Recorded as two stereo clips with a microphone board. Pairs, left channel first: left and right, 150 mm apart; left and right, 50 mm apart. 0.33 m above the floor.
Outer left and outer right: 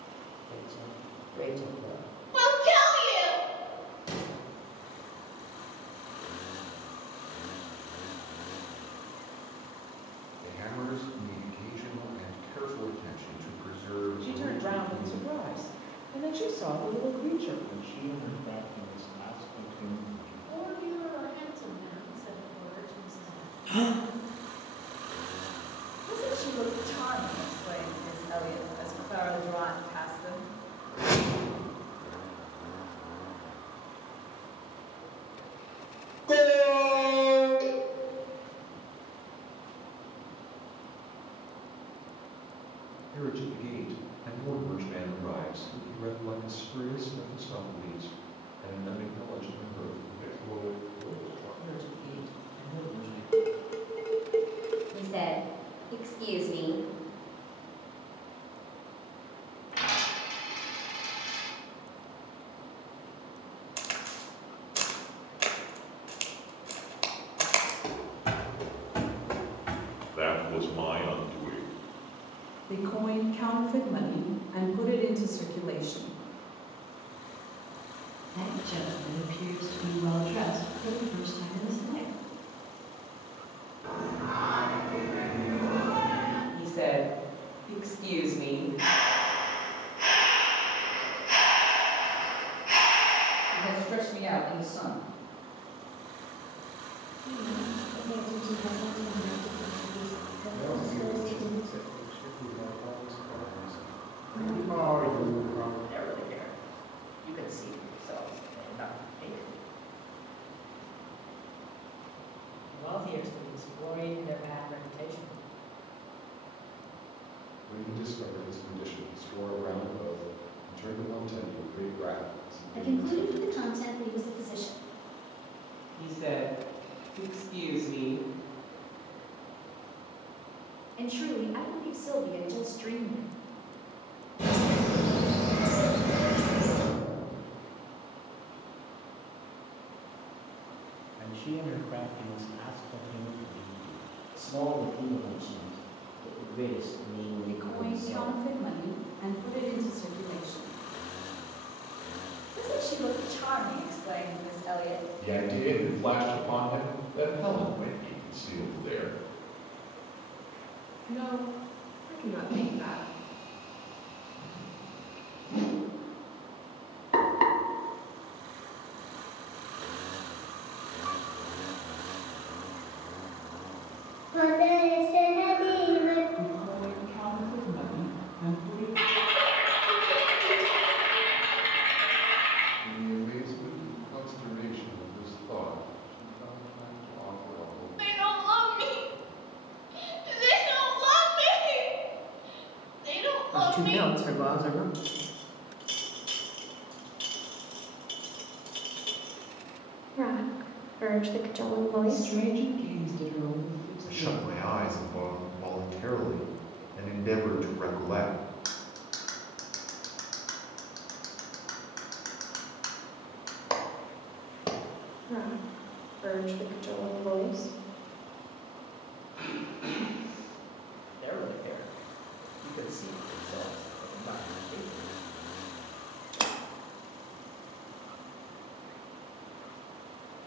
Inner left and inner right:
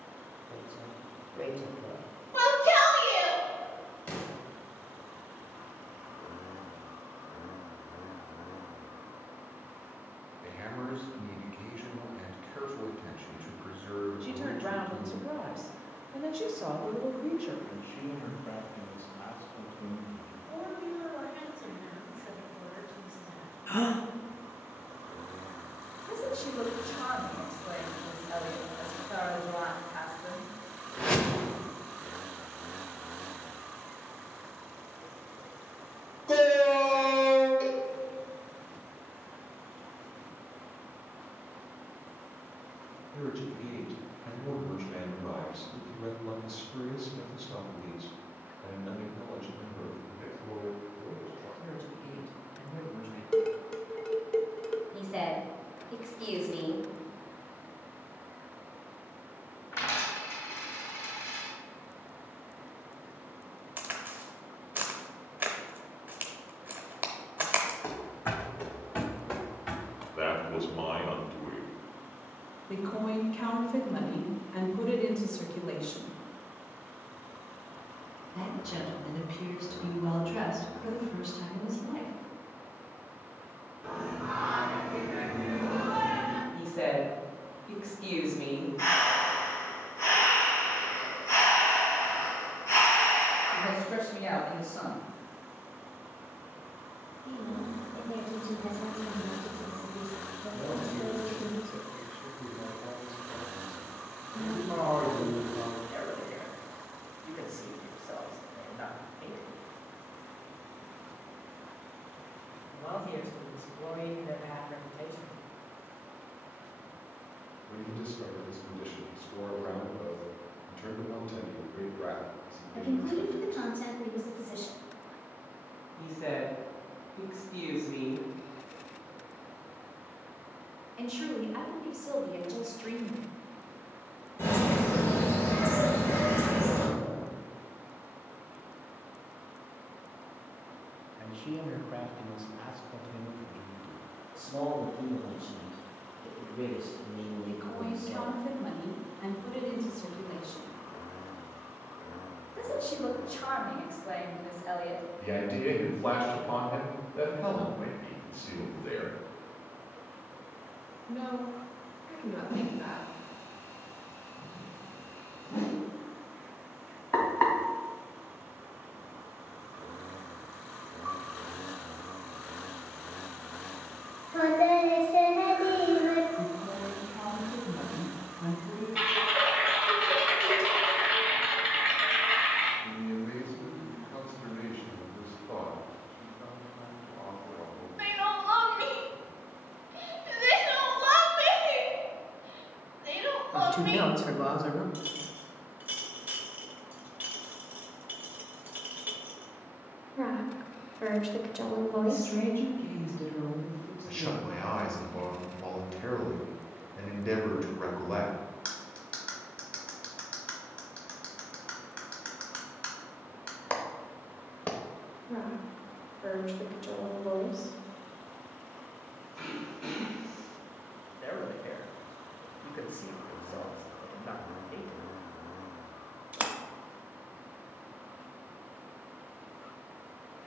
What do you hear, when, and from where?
0.5 s a woman speaking: 30° right (ahead or behind), 1.2 m
2.3 s a shout: 55° left (ahead or behind), 2.5 m
4.1 s an explosion: 30° left (ahead or behind), 1.8 m
10.4 s a man speaking: 30° right (ahead or behind), 1.0 m
14.2 s a woman speaking: 10° right (ahead or behind), 1.1 m
17.6 s a man speaking: 45° left (ahead or behind), 1.2 m
20.5 s a woman speaking: 25° right (ahead or behind), 1.6 m
23.7 s a gasp: 55° left (ahead or behind), 0.7 m
26.1 s a woman speaking: 20° left (ahead or behind), 1.2 m
31.0 s a whoosh: 20° left (ahead or behind), 1.3 m
36.3 s a shout: 15° left (ahead or behind), 1.0 m
37.6 s a cowbell: 25° left (ahead or behind), 1.5 m
43.1 s a man speaking: 5° left (ahead or behind), 1.6 m
50.1 s a man speaking: 25° right (ahead or behind), 1.5 m
51.6 s a man speaking: 35° left (ahead or behind), 2.0 m
53.3 s dishes clattering: 15° left (ahead or behind), 0.6 m
54.9 s a woman speaking: 20° right (ahead or behind), 1.4 m
59.7 s a dropped coin: 60° left (ahead or behind), 2.5 m
63.8 s a crack: 40° right (ahead or behind), 0.8 m
67.8 s running footsteps: 60° left (ahead or behind), 1.3 m; by 70.0 s centre (ahead or behind), 2.0 m
70.1 s a man speaking: 10° left (ahead or behind), 1.4 m
72.7 s a woman speaking: 20° left (ahead or behind), 1.0 m
78.3 s a woman speaking: 10° right (ahead or behind), 2.5 m
83.8 s singing: 15° right (ahead or behind), 1.3 m
86.5 s a woman speaking: 20° left (ahead or behind), 2.5 m
88.8 s breathing: 70° left (ahead or behind), 2 m
93.5 s a man speaking: 30° left (ahead or behind), 1.3 m
97.2 s a woman speaking: 55° left (ahead or behind), 1.6 m
100.5 s a man speaking: 5° left (ahead or behind), 1.2 m
104.3 s a man speaking: 20° right (ahead or behind), 1.0 m
105.9 s a man speaking: 15° left (ahead or behind), 1.9 m
112.7 s a man speaking: 45° left (ahead or behind), 1.5 m
117.7 s a man speaking: 30° left (ahead or behind), 1.8 m
122.7 s a woman speaking: 35° left (ahead or behind), 2.5 m
126.0 s a woman speaking: 50° left (ahead or behind), 2.5 m
131.0 s a woman speaking: 15° right (ahead or behind), 0.9 m
134.4 s a bird: 55° left (ahead or behind), 2.5 m
141.2 s a man speaking: 15° right (ahead or behind), 1.0 m
144.3 s a man speaking: 15° right (ahead or behind), 1.7 m
147.5 s a woman speaking: 15° left (ahead or behind), 1.6 m
152.6 s a woman speaking: 25° left (ahead or behind), 1.7 m
155.2 s a man speaking: 40° left (ahead or behind), 1.5 m
161.1 s a woman speaking: 5° right (ahead or behind), 1.4 m
162.5 s a whoosh: 55° left (ahead or behind), 0.9 m
167.1 s frying: 60° left (ahead or behind), 1.5 m
171.1 s a piano: 10° left (ahead or behind), 1.6 m
174.3 s singing: 50° left (ahead or behind), 1.7 m
176.4 s a woman speaking: 25° right (ahead or behind), 2.0 m
178.9 s typing on a keyboard: 15° right (ahead or behind), 1.4 m
182.8 s a man speaking: 35° left (ahead or behind), 1.4 m
188.0 s crying: 40° right (ahead or behind), 1.0 m
193.5 s a man speaking: 15° left (ahead or behind), 0.9 m
194.9 s a clink: 35° right (ahead or behind), 0.8 m
200.2 s a woman speaking: 5° right (ahead or behind), 0.9 m
202.0 s a woman speaking: 55° left (ahead or behind), 2.5 m
204.1 s a man speaking: 15° left (ahead or behind), 1.2 m
208.7 s cutlery clinking: 25° left (ahead or behind), 1.2 m
213.7 s a clap: 30° left (ahead or behind), 0.7 m
215.3 s a woman speaking: centre (ahead or behind), 1.3 m
219.3 s throat clearing: 10° left (ahead or behind), 1.3 m
221.2 s a man speaking: 40° left (ahead or behind), 1.0 m
226.3 s a splash: 30° right (ahead or behind), 0.5 m